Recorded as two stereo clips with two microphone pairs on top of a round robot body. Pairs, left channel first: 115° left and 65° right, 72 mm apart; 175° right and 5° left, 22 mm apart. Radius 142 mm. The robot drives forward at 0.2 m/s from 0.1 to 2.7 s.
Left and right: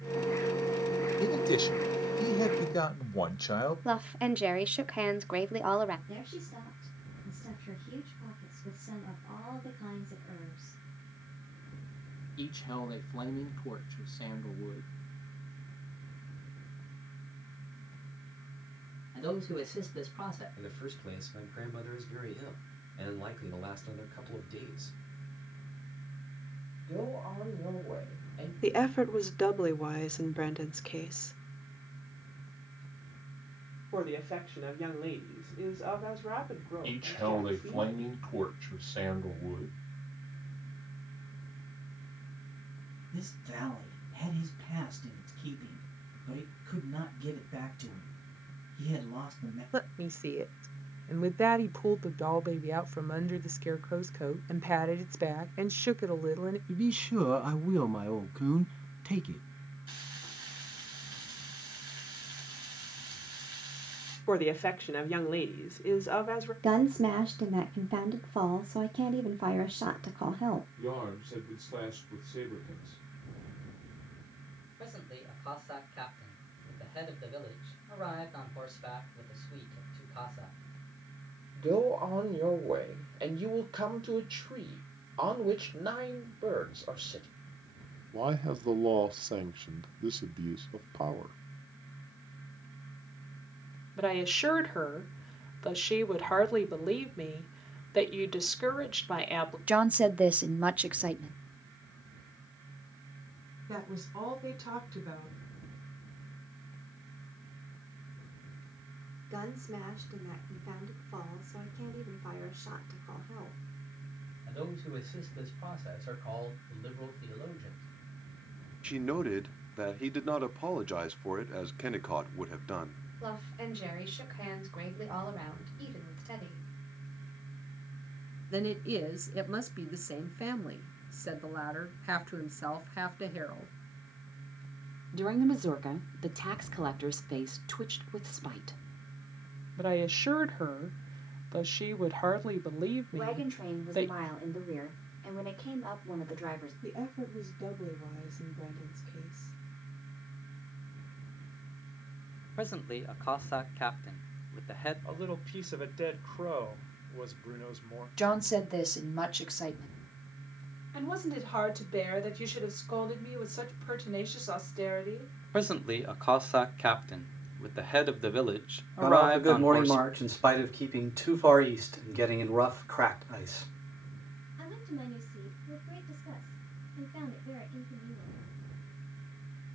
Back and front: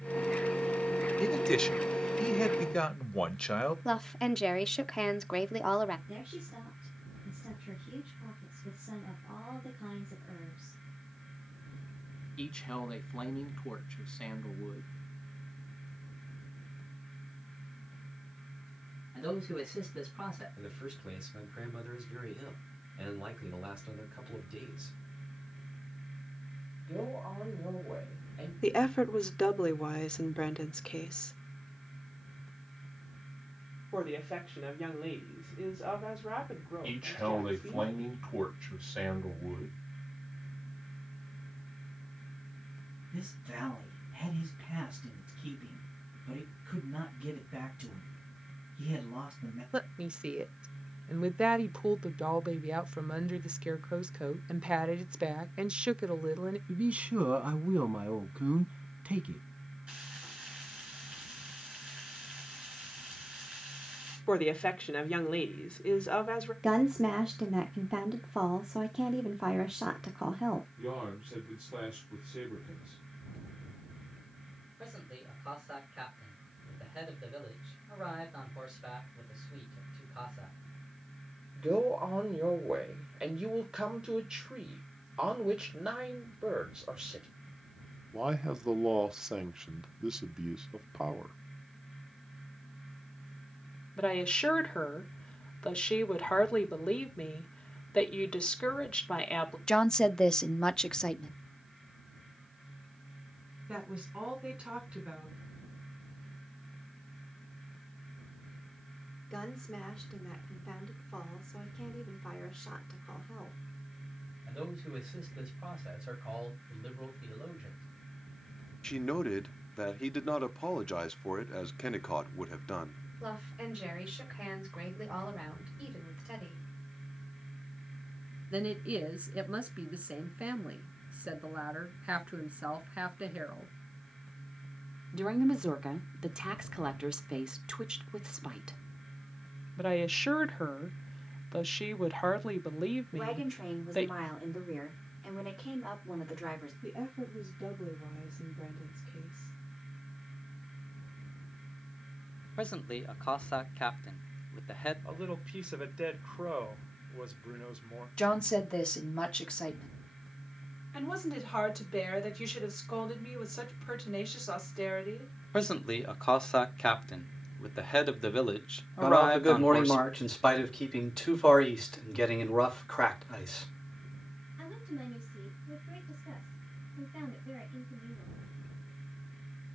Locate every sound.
1.2 s a man speaking: 130° left, 0.6 m; by 3.8 s 150° left, 0.8 m
3.9 s a woman speaking: 135° right, 0.8 m
6.1 s a woman speaking: 25° right, 4.5 m
12.4 s a man speaking: 145° left, 1.2 m
19.1 s a man speaking: 35° right, 7 m
20.6 s a man speaking: 40° right, 4 m
26.8 s a man speaking: 55° right, 3.5 m
28.6 s a woman speaking: 175° right, 1.1 m
33.9 s a woman speaking: 60° right, 1.7 m
36.8 s a man speaking: 50° right, 4.5 m
43.1 s a man speaking: 30° right, 7 m
49.7 s a woman speaking: 10° right, 0.5 m
56.7 s a man speaking: 15° left, 0.7 m
59.9 s frying: 40° right, 4 m
64.3 s a woman speaking: straight behind, 1.3 m
66.6 s a woman speaking: 65° right, 0.7 m
70.8 s a man speaking: 25° right, 4 m
74.8 s a man speaking: 60° right, 5.5 m
81.6 s a man speaking: 45° right, 1.7 m
88.1 s a man speaking: 60° right, 0.5 m
94.0 s a woman speaking: 150° right, 1.7 m
99.7 s a woman speaking: 135° right, 0.7 m
103.7 s a woman speaking: 30° right, 5 m
109.3 s a woman speaking: 110° right, 3 m
114.5 s a man speaking: 50° right, 7.5 m
118.8 s a man speaking: 140° right, 0.7 m
123.2 s a woman speaking: 50° right, 6.5 m
128.5 s a woman speaking: 5° right, 1.1 m
135.1 s a woman speaking: 50° right, 0.8 m
139.8 s a woman speaking: 90° right, 0.8 m
143.1 s a woman speaking: 80° right, 4 m
146.8 s a woman speaking: 25° right, 7 m
152.6 s a man speaking: straight behind, 0.7 m
155.1 s a man speaking: 40° right, 1.2 m
158.2 s a woman speaking: 145° right, 2 m
160.9 s a woman speaking: 90° right, 3 m
165.5 s a man speaking: 135° right, 1.2 m
169.0 s a man speaking: 115° right, 2.5 m
174.6 s a woman speaking: 30° right, 6.5 m